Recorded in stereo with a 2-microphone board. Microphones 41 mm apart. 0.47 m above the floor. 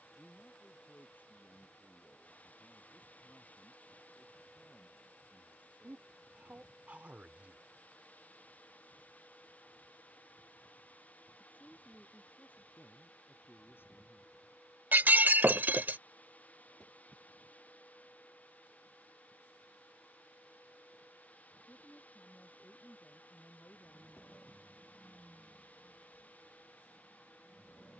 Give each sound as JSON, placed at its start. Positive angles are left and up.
{"t": 0.1, "sound": "a man speaking", "side_deg": 55}
{"t": 5.8, "sound": "a man speaking", "side_deg": -35}
{"t": 11.4, "sound": "a woman speaking", "side_deg": 35}
{"t": 12.8, "sound": "a man speaking", "side_deg": 60}
{"t": 14.9, "sound": "breaking glass", "side_deg": -50}
{"t": 21.7, "sound": "a woman speaking", "side_deg": 60}